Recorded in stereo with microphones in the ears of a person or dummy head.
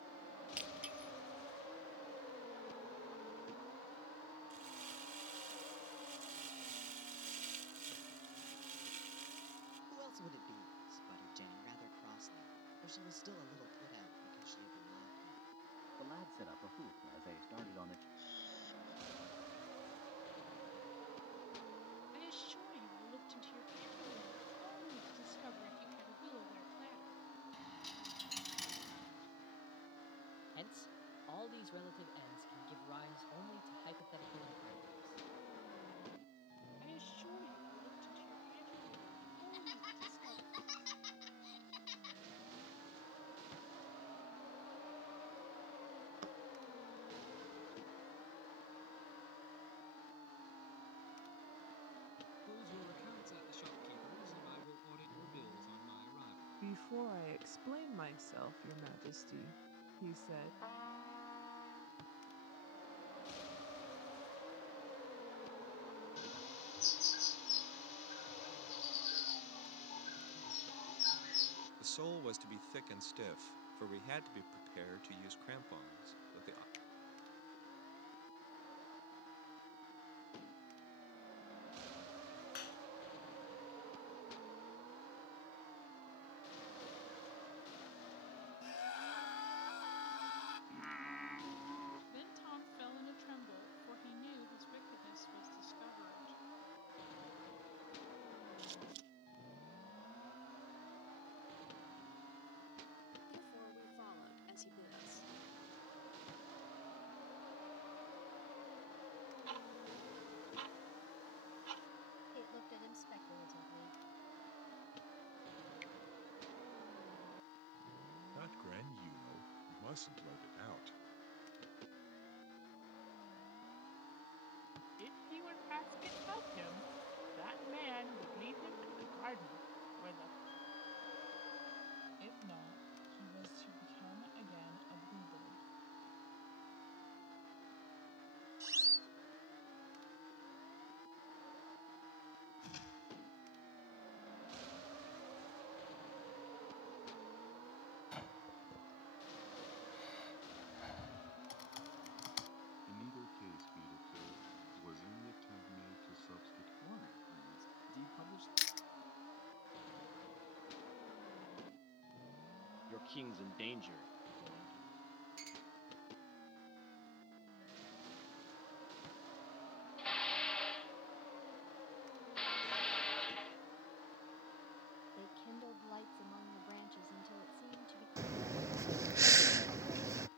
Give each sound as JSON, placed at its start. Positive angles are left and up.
{"t": 0.6, "sound": "breaking glass", "side_deg": -5}
{"t": 4.5, "sound": "crumpling", "side_deg": -40}
{"t": 9.9, "sound": "a man speaking", "side_deg": -20}
{"t": 16.0, "sound": "a man speaking", "side_deg": -10}
{"t": 18.1, "sound": "a camera shutter", "side_deg": 20}
{"t": 22.1, "sound": "a woman speaking", "side_deg": 0}
{"t": 27.5, "sound": "a dropped coin", "side_deg": 5}
{"t": 30.6, "sound": "a man speaking", "side_deg": 25}
{"t": 36.8, "sound": "a woman speaking", "side_deg": 45}
{"t": 39.4, "sound": "laughter", "side_deg": 75}
{"t": 46.2, "sound": "a thud", "side_deg": -45}
{"t": 52.5, "sound": "a man speaking", "side_deg": 55}
{"t": 56.6, "sound": "a woman speaking", "side_deg": -90}
{"t": 60.6, "sound": "a trumpet", "side_deg": 20}
{"t": 66.2, "sound": "a bird", "side_deg": 40}
{"t": 71.8, "sound": "a man speaking", "side_deg": -75}
{"t": 76.7, "sound": "a finger snap", "side_deg": 75}
{"t": 82.5, "sound": "a clap", "side_deg": 55}
{"t": 88.6, "sound": "a scream", "side_deg": 85}
{"t": 90.7, "sound": "singing", "side_deg": 5}
{"t": 92.1, "sound": "a woman speaking", "side_deg": 75}
{"t": 98.6, "sound": "scissors", "side_deg": -65}
{"t": 103.3, "sound": "a woman speaking", "side_deg": 85}
{"t": 109.5, "sound": "ticking", "side_deg": -80}
{"t": 112.3, "sound": "a woman speaking", "side_deg": 50}
{"t": 115.8, "sound": "a finger snap", "side_deg": -5}
{"t": 118.3, "sound": "a man speaking", "side_deg": -60}
{"t": 125.0, "sound": "a woman speaking", "side_deg": -5}
{"t": 130.4, "sound": "a flute", "side_deg": 35}
{"t": 132.2, "sound": "a woman speaking", "side_deg": -40}
{"t": 138.6, "sound": "a siren", "side_deg": -15}
{"t": 142.6, "sound": "a whoosh", "side_deg": 90}
{"t": 148.1, "sound": "breathing", "side_deg": 5}
{"t": 151.5, "sound": "typing on a keyboard", "side_deg": 75}
{"t": 152.9, "sound": "a man speaking", "side_deg": 0}
{"t": 156.8, "sound": "a man speaking", "side_deg": 75}
{"t": 158.6, "sound": "chewing", "side_deg": 65}
{"t": 162.9, "sound": "a man speaking", "side_deg": 0}
{"t": 165.4, "sound": "a clink", "side_deg": -55}
{"t": 170.0, "sound": "dishes clattering", "side_deg": 5}
{"t": 175.2, "sound": "a woman speaking", "side_deg": 30}
{"t": 178.2, "sound": "breathing", "side_deg": -15}